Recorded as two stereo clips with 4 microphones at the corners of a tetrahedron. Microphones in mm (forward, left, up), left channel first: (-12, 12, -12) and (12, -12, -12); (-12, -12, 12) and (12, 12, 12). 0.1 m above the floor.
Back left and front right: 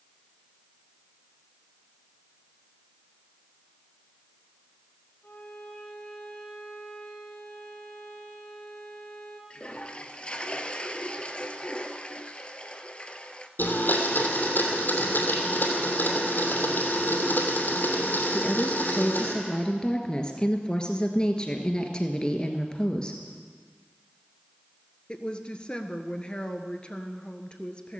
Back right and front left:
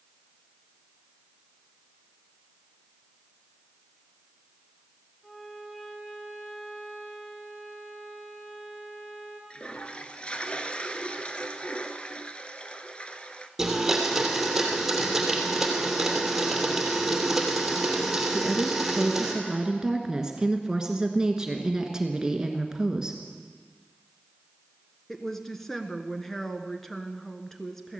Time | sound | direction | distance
5.2 | a violin | 155° left | 6 m
9.5 | a toilet flushing | 175° right | 0.9 m
13.6 | a blender | 130° left | 2.5 m
18.3 | a woman speaking | 100° left | 1.2 m
25.1 | a woman speaking | 155° left | 1.2 m